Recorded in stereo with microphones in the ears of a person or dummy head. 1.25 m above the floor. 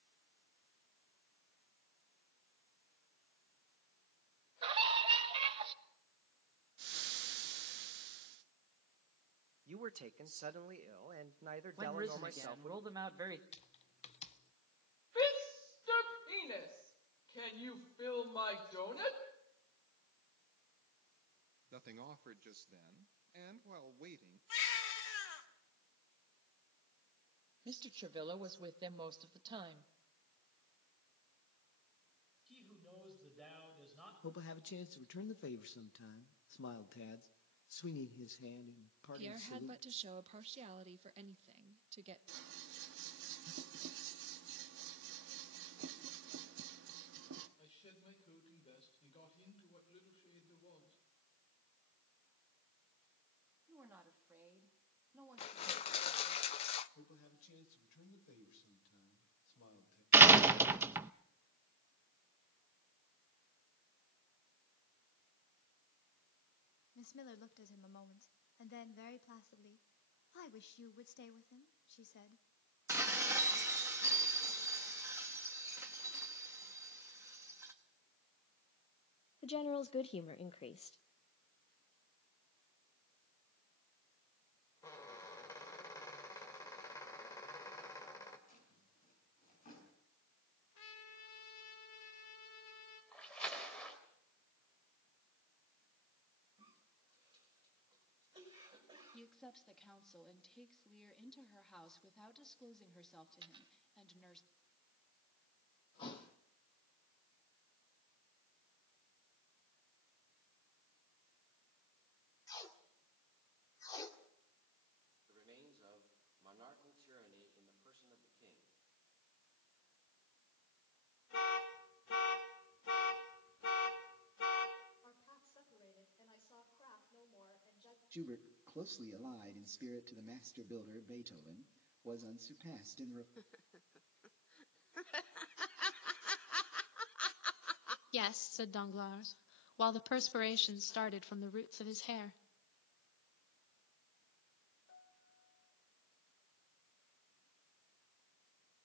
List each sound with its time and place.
4.6 s a scream: 30° right (ahead or behind), 1.5 m
6.8 s frying: 55° right (ahead or behind), 0.8 m
9.7 s a man speaking: 40° right (ahead or behind), 0.7 m
11.8 s a man speaking: 25° right (ahead or behind), 1.3 m
13.5 s typing on a keyboard: 35° left (ahead or behind), 0.5 m
15.2 s a shout: 25° left (ahead or behind), 4.5 m
21.7 s a man speaking: 45° right (ahead or behind), 0.7 m
24.5 s a baby crying: 75° left (ahead or behind), 1.7 m
27.6 s a woman speaking: 25° right (ahead or behind), 1.1 m
32.5 s a man speaking: centre (ahead or behind), 5.5 m
34.2 s a man speaking: 65° left (ahead or behind), 1.2 m
39.1 s a woman speaking: 30° right (ahead or behind), 0.9 m
42.3 s scissors: 65° right (ahead or behind), 1.0 m
47.6 s a man speaking: 35° left (ahead or behind), 5.5 m
53.7 s a woman speaking: 5° right (ahead or behind), 2.5 m
55.4 s crushing: 35° left (ahead or behind), 0.5 m
57.0 s a man speaking: 70° left (ahead or behind), 5 m
60.1 s a door slam: 15° right (ahead or behind), 0.7 m
67.0 s a woman speaking: 60° left (ahead or behind), 0.7 m
72.9 s dishes clattering: 10° right (ahead or behind), 1.3 m
79.4 s a woman speaking: 35° left (ahead or behind), 0.6 m
84.8 s a squeak: 15° left (ahead or behind), 2.0 m
88.5 s a drawer: 45° left (ahead or behind), 6 m
90.8 s a trumpet: 75° left (ahead or behind), 4 m
93.1 s a splash: 5° left (ahead or behind), 3.5 m
96.6 s a cough: 25° right (ahead or behind), 5.5 m
99.1 s a woman speaking: centre (ahead or behind), 1.7 m
103.4 s a dropped coin: 25° right (ahead or behind), 1.1 m
106.0 s a thud: 25° left (ahead or behind), 3 m
112.5 s tape being pulled: 20° left (ahead or behind), 2 m
115.3 s a man speaking: 25° right (ahead or behind), 4 m
121.3 s an alarm: 70° left (ahead or behind), 3 m
125.0 s a woman speaking: 25° left (ahead or behind), 4 m
128.1 s a man speaking: 10° right (ahead or behind), 1.8 m
133.4 s laughter: 5° left (ahead or behind), 0.7 m
138.1 s a woman speaking: 65° left (ahead or behind), 0.5 m
144.9 s a piano: 80° left, 3.5 m